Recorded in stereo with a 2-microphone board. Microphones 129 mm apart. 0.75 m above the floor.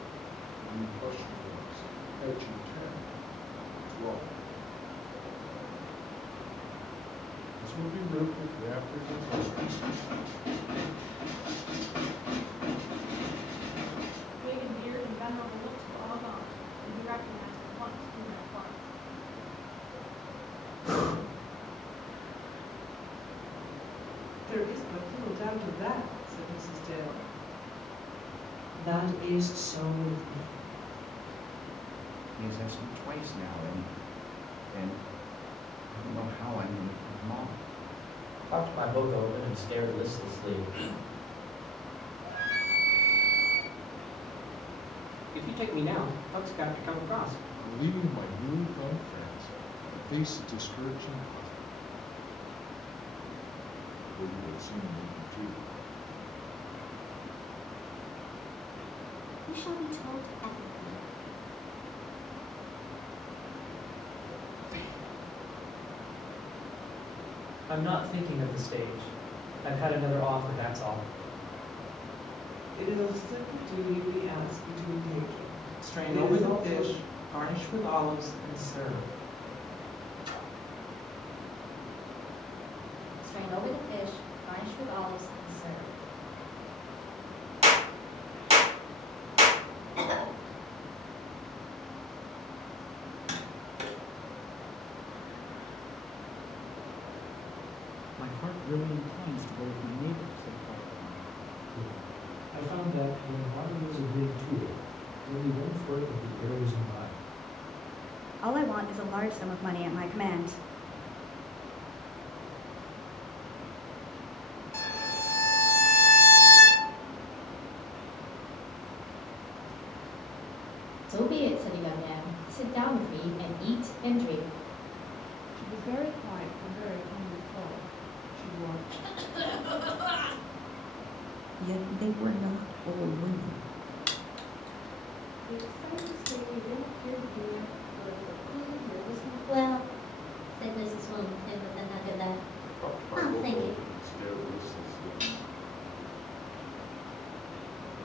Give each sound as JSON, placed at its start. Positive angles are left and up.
{"t": 0.6, "sound": "a man speaking", "side_deg": -50, "distance_m": 1.6}
{"t": 7.6, "sound": "a man speaking", "side_deg": -15, "distance_m": 0.6}
{"t": 9.0, "sound": "dishes clattering", "side_deg": -15, "distance_m": 2.5}
{"t": 14.4, "sound": "a woman speaking", "side_deg": -20, "distance_m": 1.0}
{"t": 20.8, "sound": "breathing", "side_deg": 0, "distance_m": 0.8}
{"t": 24.5, "sound": "a woman speaking", "side_deg": 0, "distance_m": 3.0}
{"t": 28.8, "sound": "a woman speaking", "side_deg": -55, "distance_m": 1.6}
{"t": 32.4, "sound": "a man speaking", "side_deg": -15, "distance_m": 0.8}
{"t": 38.4, "sound": "a man speaking", "side_deg": -45, "distance_m": 2.0}
{"t": 40.7, "sound": "throat clearing", "side_deg": 10, "distance_m": 1.8}
{"t": 42.2, "sound": "a flute", "side_deg": -60, "distance_m": 2.5}
{"t": 45.3, "sound": "a man speaking", "side_deg": -20, "distance_m": 1.8}
{"t": 47.6, "sound": "a man speaking", "side_deg": 35, "distance_m": 0.5}
{"t": 54.0, "sound": "a man speaking", "side_deg": 25, "distance_m": 0.6}
{"t": 59.5, "sound": "a woman speaking", "side_deg": 15, "distance_m": 0.5}
{"t": 64.6, "sound": "whispering", "side_deg": -25, "distance_m": 0.5}
{"t": 67.7, "sound": "a man speaking", "side_deg": -35, "distance_m": 2.5}
{"t": 72.8, "sound": "a woman speaking", "side_deg": -40, "distance_m": 2.0}
{"t": 75.8, "sound": "a woman speaking", "side_deg": 5, "distance_m": 2.5}
{"t": 80.2, "sound": "a splash", "side_deg": -40, "distance_m": 1.4}
{"t": 83.2, "sound": "a woman speaking", "side_deg": -15, "distance_m": 2.5}
{"t": 87.6, "sound": "a clap", "side_deg": -55, "distance_m": 1.3}
{"t": 90.0, "sound": "a cough", "side_deg": -55, "distance_m": 3.0}
{"t": 93.3, "sound": "tapping", "side_deg": -60, "distance_m": 0.9}
{"t": 98.2, "sound": "a man speaking", "side_deg": 20, "distance_m": 0.5}
{"t": 101.8, "sound": "a man speaking", "side_deg": -65, "distance_m": 2.0}
{"t": 108.4, "sound": "a woman speaking", "side_deg": -10, "distance_m": 0.5}
{"t": 114.7, "sound": "a violin", "side_deg": 20, "distance_m": 0.6}
{"t": 121.1, "sound": "a woman speaking", "side_deg": 30, "distance_m": 1.3}
{"t": 125.6, "sound": "a woman speaking", "side_deg": 5, "distance_m": 0.6}
{"t": 128.9, "sound": "a cough", "side_deg": 10, "distance_m": 1.7}
{"t": 131.6, "sound": "a woman speaking", "side_deg": -45, "distance_m": 0.5}
{"t": 134.1, "sound": "a crack", "side_deg": 10, "distance_m": 1.0}
{"t": 135.4, "sound": "a woman speaking", "side_deg": 30, "distance_m": 1.1}
{"t": 139.5, "sound": "a woman speaking", "side_deg": 5, "distance_m": 1.5}
{"t": 142.7, "sound": "a man speaking", "side_deg": 20, "distance_m": 0.8}
{"t": 145.2, "sound": "dishes clattering", "side_deg": -80, "distance_m": 0.9}